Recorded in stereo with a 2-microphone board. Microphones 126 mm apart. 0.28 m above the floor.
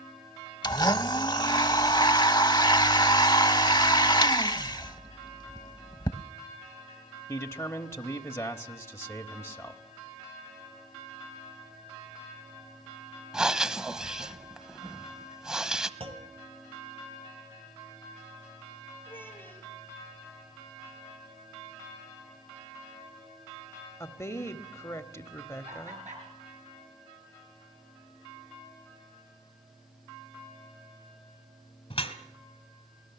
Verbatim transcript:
He determined to leave his asses to save himself. A babe, corrected Rebecca.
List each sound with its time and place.
0.6 s a blender: 35° left (ahead or behind), 0.7 m
7.3 s a man speaking: 20° left (ahead or behind), 1.0 m
13.3 s breathing: 5° right (ahead or behind), 0.7 m
16.0 s a clunk: 50° right (ahead or behind), 2 m
19.1 s a child speaking: 15° left (ahead or behind), 5.5 m
24.0 s a woman speaking: 20° left (ahead or behind), 1.0 m
25.6 s laughter: 75° right (ahead or behind), 5 m
31.9 s dripping: 45° left (ahead or behind), 1.9 m